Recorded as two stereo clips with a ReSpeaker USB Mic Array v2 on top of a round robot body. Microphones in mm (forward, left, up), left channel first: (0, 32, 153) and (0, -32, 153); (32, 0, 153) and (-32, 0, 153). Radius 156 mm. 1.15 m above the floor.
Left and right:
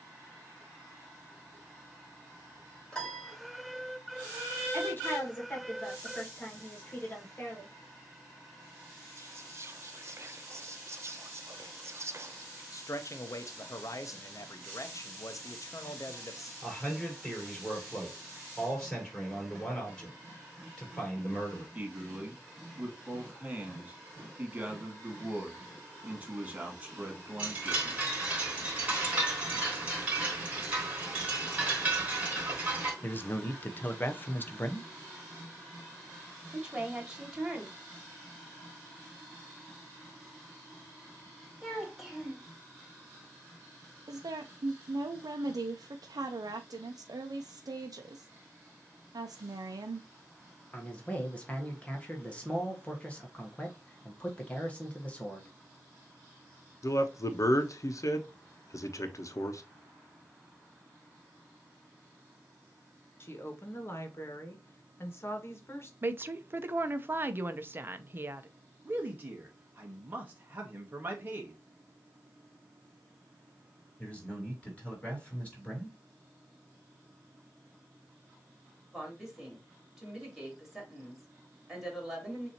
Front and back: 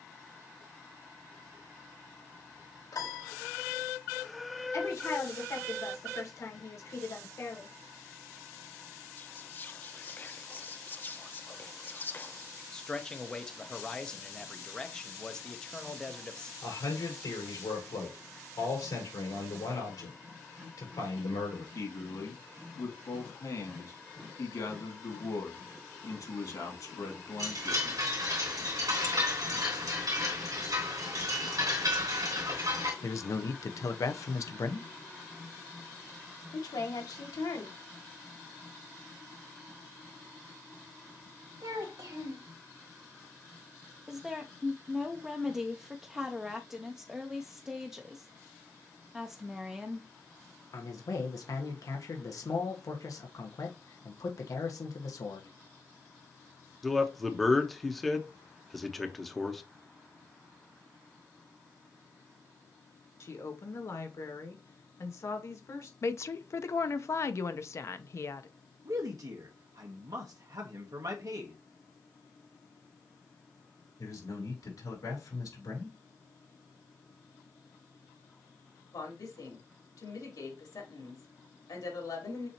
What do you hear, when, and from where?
2.9 s a piano: 10° left, 4 m
4.7 s a woman speaking: 30° left, 1.8 m
9.2 s whispering: 55° right, 0.9 m
12.7 s a man speaking: 75° left, 0.8 m
16.6 s a man speaking: 5° left, 4 m
21.8 s a man speaking: 20° right, 2.5 m
27.4 s a chime: 160° right, 2.5 m
33.0 s a man speaking: 30° left, 0.8 m
36.5 s a woman speaking: 15° right, 1.7 m
41.6 s a child speaking: 175° right, 2 m
44.1 s a woman speaking: 95° right, 0.6 m
50.7 s a man speaking: 20° left, 1.2 m
56.8 s a man speaking: 90° left, 1.0 m
63.2 s a woman speaking: 40° left, 1.5 m
66.0 s a woman speaking: 35° right, 0.8 m
68.8 s a man speaking: 155° right, 1.0 m
74.0 s a man speaking: 20° left, 4 m
78.9 s a woman speaking: 5° right, 3.5 m